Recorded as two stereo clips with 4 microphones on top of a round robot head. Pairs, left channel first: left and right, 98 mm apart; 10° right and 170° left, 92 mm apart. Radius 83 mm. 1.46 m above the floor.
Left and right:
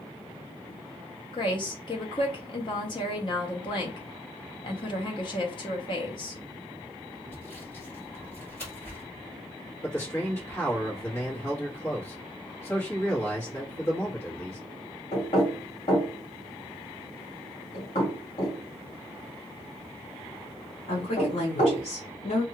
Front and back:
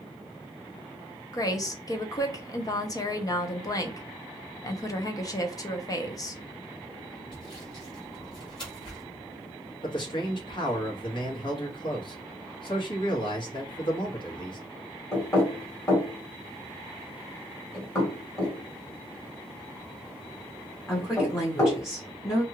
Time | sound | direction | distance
1.3 | a woman speaking | 40° left | 0.8 m
7.3 | sawing | 15° left | 1.7 m
9.8 | a man speaking | 25° left | 1.3 m
15.1 | knocking | 50° left | 1.7 m
20.9 | a woman speaking | 55° left | 1.2 m